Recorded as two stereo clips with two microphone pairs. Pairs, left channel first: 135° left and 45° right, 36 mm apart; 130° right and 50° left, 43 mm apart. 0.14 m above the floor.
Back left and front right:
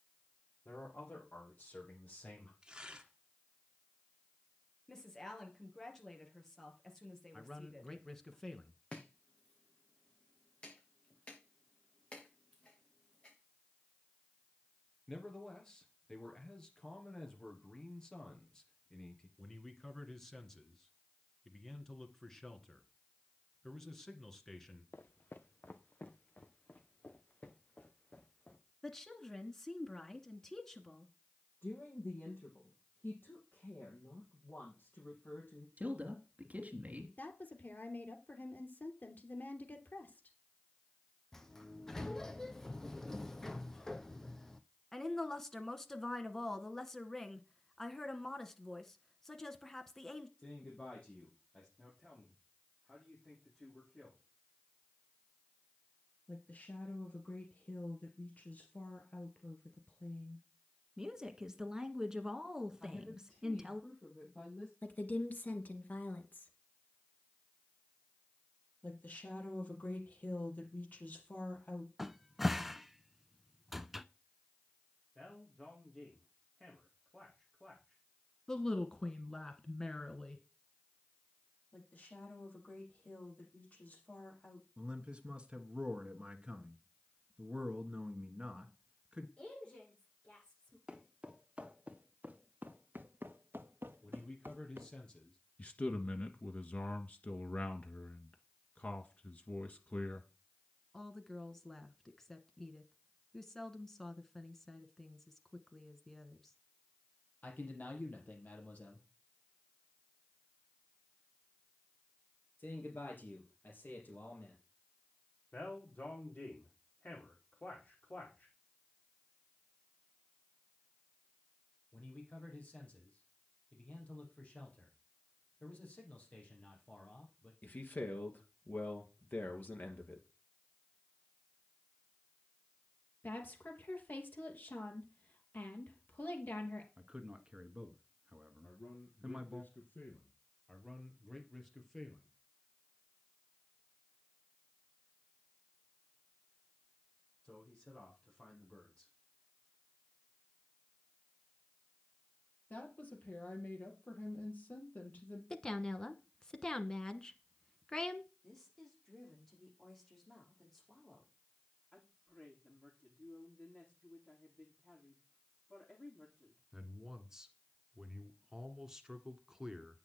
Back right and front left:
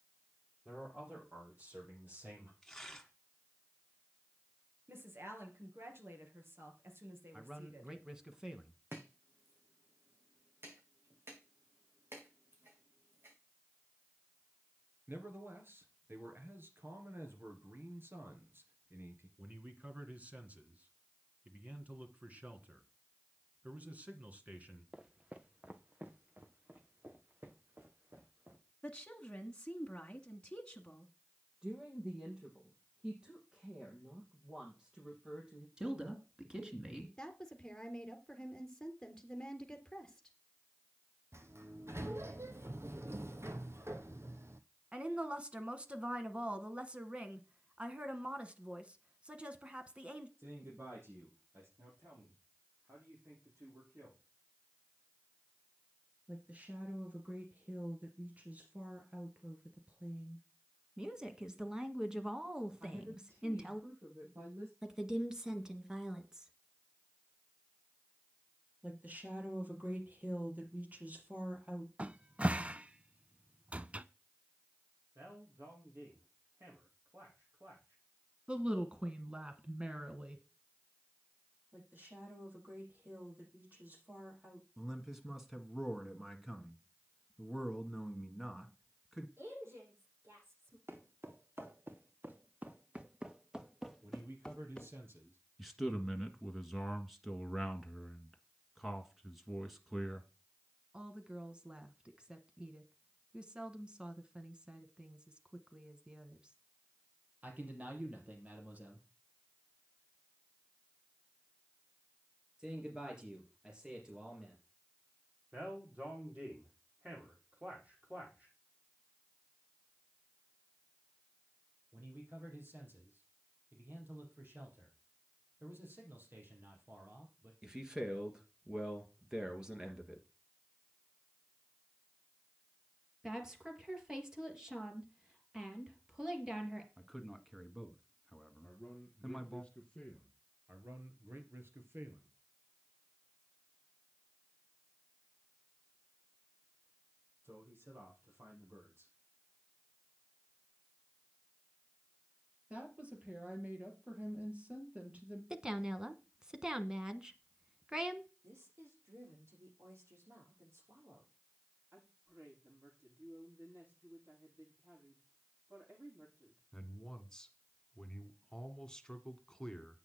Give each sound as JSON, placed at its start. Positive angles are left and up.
{"t": 0.7, "sound": "a man speaking", "azimuth_deg": 105, "distance_m": 5.5}
{"t": 2.6, "sound": "tearing paper", "azimuth_deg": -60, "distance_m": 1.8}
{"t": 4.9, "sound": "a woman speaking", "azimuth_deg": 60, "distance_m": 3.5}
{"t": 7.3, "sound": "a man speaking", "azimuth_deg": 95, "distance_m": 1.3}
{"t": 8.9, "sound": "chopping", "azimuth_deg": 80, "distance_m": 3.5}
{"t": 15.1, "sound": "a man speaking", "azimuth_deg": 70, "distance_m": 2.5}
{"t": 19.4, "sound": "a man speaking", "azimuth_deg": 70, "distance_m": 2.0}
{"t": 24.9, "sound": "footsteps", "azimuth_deg": 120, "distance_m": 1.1}
{"t": 28.8, "sound": "a woman speaking", "azimuth_deg": -170, "distance_m": 1.2}
{"t": 31.6, "sound": "a woman speaking", "azimuth_deg": 110, "distance_m": 4.5}
{"t": 35.8, "sound": "a man speaking", "azimuth_deg": -20, "distance_m": 2.5}
{"t": 37.2, "sound": "a woman speaking", "azimuth_deg": 155, "distance_m": 2.5}
{"t": 41.3, "sound": "a sliding door", "azimuth_deg": 60, "distance_m": 0.9}
{"t": 44.9, "sound": "a woman speaking", "azimuth_deg": 70, "distance_m": 1.3}
{"t": 50.4, "sound": "a man speaking", "azimuth_deg": 75, "distance_m": 6.0}
{"t": 51.8, "sound": "a man speaking", "azimuth_deg": 55, "distance_m": 6.0}
{"t": 56.3, "sound": "a woman speaking", "azimuth_deg": 95, "distance_m": 2.0}
{"t": 61.0, "sound": "a woman speaking", "azimuth_deg": 0, "distance_m": 1.4}
{"t": 62.8, "sound": "a woman speaking", "azimuth_deg": 65, "distance_m": 6.5}
{"t": 64.8, "sound": "a woman speaking", "azimuth_deg": 125, "distance_m": 2.0}
{"t": 68.8, "sound": "a woman speaking", "azimuth_deg": 100, "distance_m": 4.5}
{"t": 72.0, "sound": "a cupboard door", "azimuth_deg": 35, "distance_m": 0.5}
{"t": 75.2, "sound": "a man speaking", "azimuth_deg": 65, "distance_m": 5.5}
{"t": 78.5, "sound": "a woman speaking", "azimuth_deg": 85, "distance_m": 1.3}
{"t": 81.7, "sound": "a woman speaking", "azimuth_deg": 95, "distance_m": 6.5}
{"t": 84.8, "sound": "a man speaking", "azimuth_deg": -35, "distance_m": 1.3}
{"t": 89.4, "sound": "a woman speaking", "azimuth_deg": 70, "distance_m": 7.5}
{"t": 90.9, "sound": "footsteps", "azimuth_deg": 25, "distance_m": 2.5}
{"t": 94.0, "sound": "a man speaking", "azimuth_deg": 70, "distance_m": 4.0}
{"t": 95.6, "sound": "a man speaking", "azimuth_deg": 140, "distance_m": 1.4}
{"t": 100.9, "sound": "a woman speaking", "azimuth_deg": 75, "distance_m": 1.3}
{"t": 107.4, "sound": "a man speaking", "azimuth_deg": 100, "distance_m": 5.0}
{"t": 112.6, "sound": "a man speaking", "azimuth_deg": 120, "distance_m": 4.0}
{"t": 115.5, "sound": "a man speaking", "azimuth_deg": 100, "distance_m": 5.5}
{"t": 121.9, "sound": "a man speaking", "azimuth_deg": 85, "distance_m": 5.0}
{"t": 127.6, "sound": "a man speaking", "azimuth_deg": 125, "distance_m": 2.5}
{"t": 133.2, "sound": "a woman speaking", "azimuth_deg": 125, "distance_m": 3.0}
{"t": 137.0, "sound": "a man speaking", "azimuth_deg": -40, "distance_m": 1.2}
{"t": 138.6, "sound": "a man speaking", "azimuth_deg": 165, "distance_m": 4.0}
{"t": 140.7, "sound": "a man speaking", "azimuth_deg": 55, "distance_m": 2.5}
{"t": 147.4, "sound": "a man speaking", "azimuth_deg": 75, "distance_m": 5.5}
{"t": 152.7, "sound": "a woman speaking", "azimuth_deg": 105, "distance_m": 4.0}
{"t": 155.5, "sound": "a woman speaking", "azimuth_deg": 100, "distance_m": 1.1}
{"t": 158.4, "sound": "a woman speaking", "azimuth_deg": 55, "distance_m": 6.5}
{"t": 161.9, "sound": "a woman speaking", "azimuth_deg": 85, "distance_m": 8.0}
{"t": 166.7, "sound": "a man speaking", "azimuth_deg": -90, "distance_m": 1.6}